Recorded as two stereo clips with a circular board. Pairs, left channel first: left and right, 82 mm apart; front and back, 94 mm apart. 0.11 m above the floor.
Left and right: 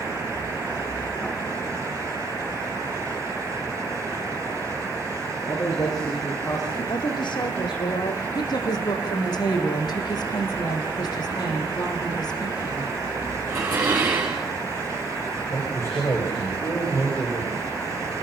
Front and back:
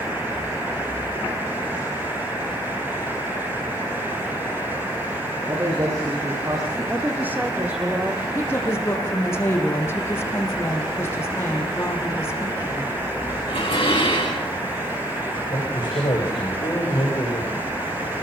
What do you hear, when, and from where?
5.5 s a man speaking: 135° left, 6 m
6.8 s a woman speaking: 110° left, 4 m
8.2 s a woman speaking: 60° left, 5.5 m
13.5 s dishes clattering: 25° right, 5 m
15.4 s a man speaking: 40° left, 8.5 m